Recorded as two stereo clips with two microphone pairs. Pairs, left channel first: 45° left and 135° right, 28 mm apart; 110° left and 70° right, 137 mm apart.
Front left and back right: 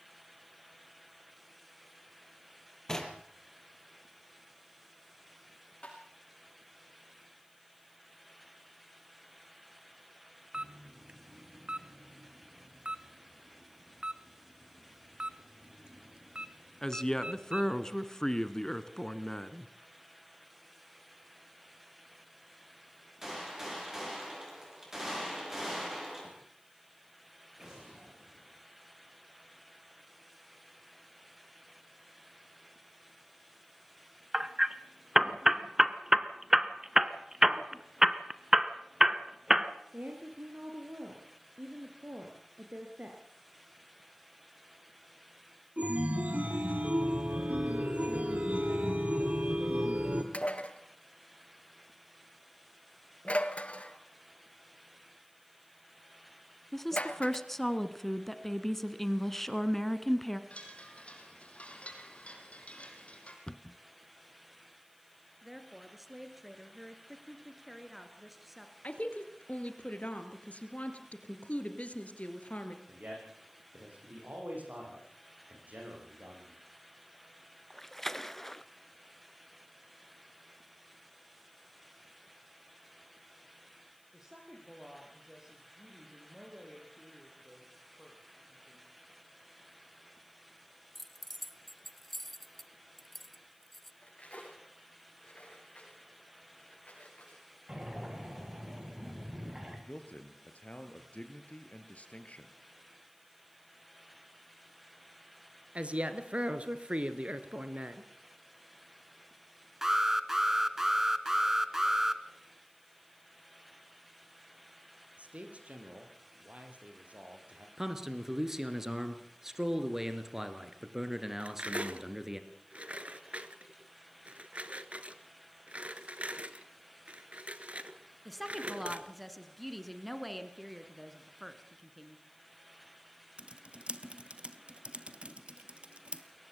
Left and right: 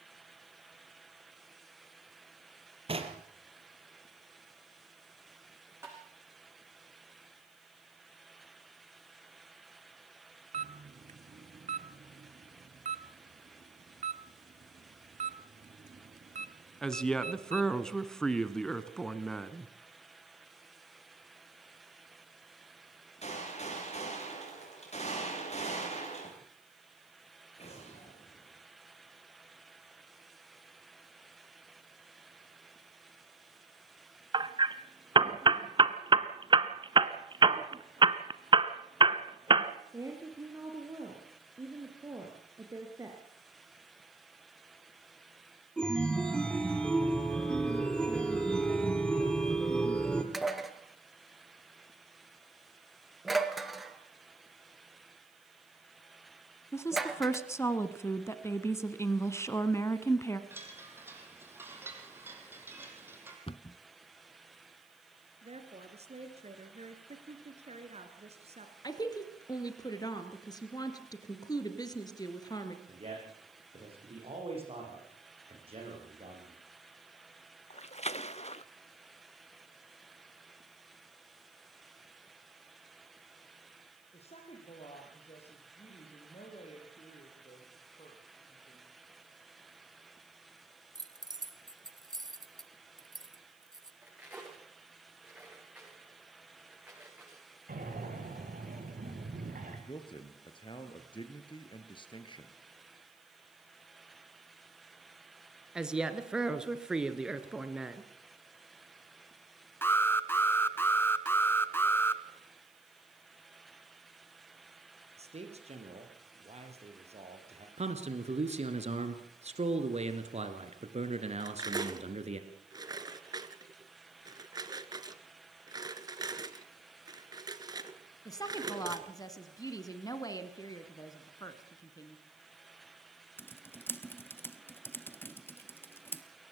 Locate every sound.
2.9 s knocking: 25° right, 2.5 m
5.8 s tapping: straight ahead, 7.5 m
10.5 s a camera shutter: 90° right, 0.7 m
16.8 s a woman speaking: 35° left, 1.2 m
23.2 s a gunshot: 150° left, 9.5 m
27.6 s an explosion: 155° left, 6 m
34.3 s hammering: 80° right, 1.0 m
39.9 s a woman speaking: 135° right, 3 m
45.8 s a chime: 170° right, 2.5 m
50.3 s dishes clattering: 20° left, 1.4 m
56.7 s a woman speaking: 110° left, 1.3 m
60.5 s a chime: 5° left, 4 m
63.5 s a cupboard door: 90° left, 0.5 m
65.4 s a woman speaking: 55° right, 2.5 m
68.8 s a woman speaking: 55° left, 2.5 m
72.9 s a man speaking: 115° right, 9 m
77.7 s a splash: 125° left, 0.6 m
84.1 s a woman speaking: 150° left, 4.5 m
91.0 s keys jangling: 40° right, 0.8 m
94.0 s cutlery clinking: 5° left, 7.5 m
97.7 s breathing: 70° right, 5 m
99.9 s a man speaking: 60° left, 2.5 m
105.8 s a woman speaking: 155° right, 1.8 m
109.8 s an alarm: 165° left, 1.1 m
115.2 s a man speaking: 105° right, 4 m
117.8 s a man speaking: 65° right, 2.5 m
121.4 s cutlery clinking: 125° right, 1.3 m
128.2 s a woman speaking: 135° left, 1.8 m
133.4 s typing on a keyboard: straight behind, 1.1 m